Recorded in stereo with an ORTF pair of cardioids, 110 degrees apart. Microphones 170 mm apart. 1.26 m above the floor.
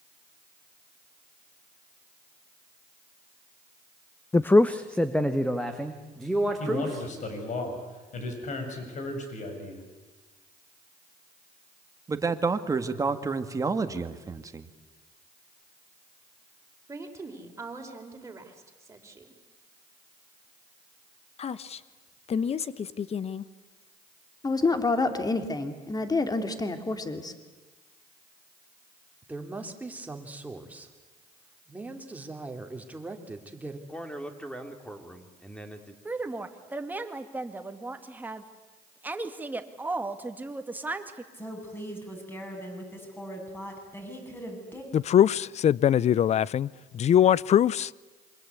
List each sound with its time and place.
4.3 s a man speaking: 15° left, 0.5 m; by 7.0 s straight ahead, 3.5 m
6.6 s a man speaking: 50° left, 7 m
12.1 s a man speaking: 20° right, 2.0 m
16.9 s a woman speaking: 20° right, 4.5 m
21.4 s a woman speaking: 40° left, 1.0 m
24.4 s a woman speaking: 25° left, 2.5 m
29.2 s a woman speaking: 10° right, 3 m
33.9 s a man speaking: 5° left, 3.5 m
36.0 s a woman speaking: 10° right, 2.5 m
41.3 s a woman speaking: 15° left, 8.5 m
44.9 s a man speaking: 45° left, 0.5 m